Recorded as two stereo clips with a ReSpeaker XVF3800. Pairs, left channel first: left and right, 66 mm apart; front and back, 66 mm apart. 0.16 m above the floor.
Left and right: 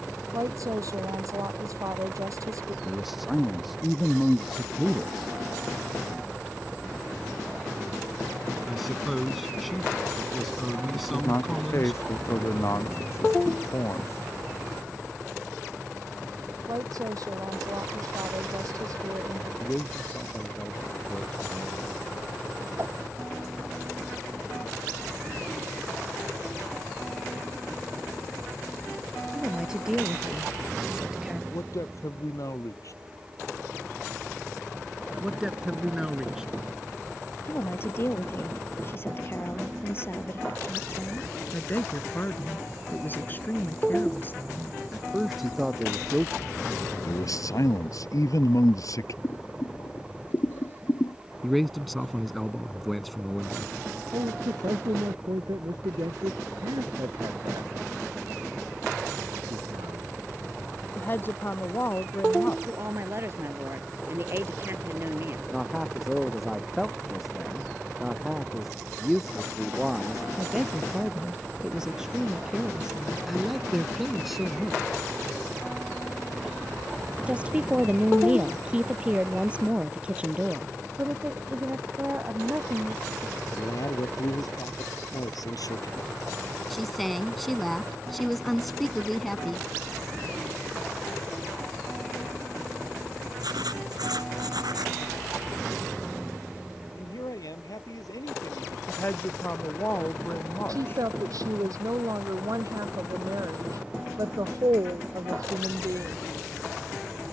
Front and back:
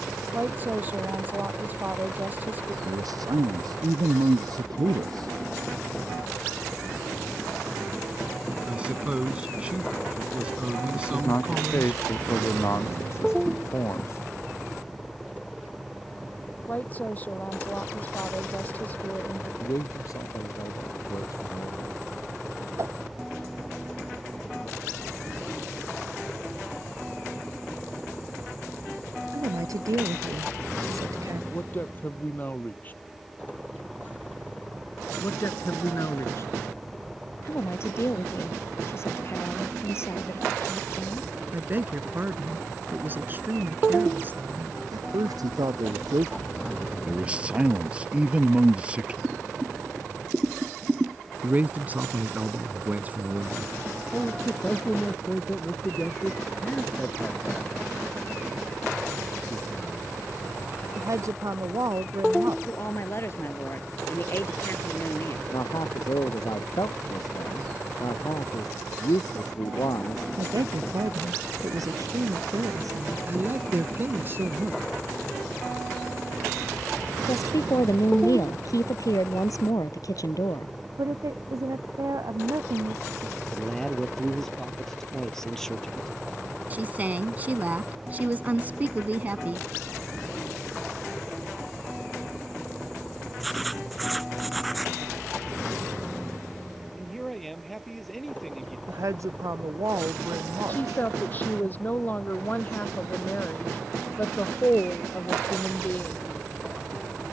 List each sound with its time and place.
0.3 s a woman speaking: 120° right
2.9 s a man speaking: straight behind
8.7 s a man speaking: straight behind
10.9 s a man speaking: 45° left
16.7 s a woman speaking: 65° right
19.6 s a man speaking: 25° left
22.8 s a whoosh: 135° right
29.3 s a woman speaking: 170° right
31.5 s a man speaking: 60° left
35.2 s a man speaking: 15° right
37.5 s a woman speaking: 40° left
41.5 s a woman speaking: 135° left
44.9 s a man speaking: 175° right
47.1 s a man speaking: 110° left
49.2 s boiling: 120° left
51.4 s a man speaking: straight behind
54.1 s a man speaking: 75° right
61.0 s a woman speaking: 145° left
62.7 s a woman speaking: 45° right
65.5 s a man speaking: 5° right
70.4 s a woman speaking: 170° right
73.3 s a man speaking: 175° right
77.3 s a woman speaking: 20° right
81.0 s a woman speaking: 150° right
83.5 s a man speaking: 80° left
86.7 s a woman speaking: 175° left
93.4 s writing: 90° right
97.0 s a man speaking: 85° left
98.9 s a woman speaking: 145° left
100.7 s a woman speaking: 60° right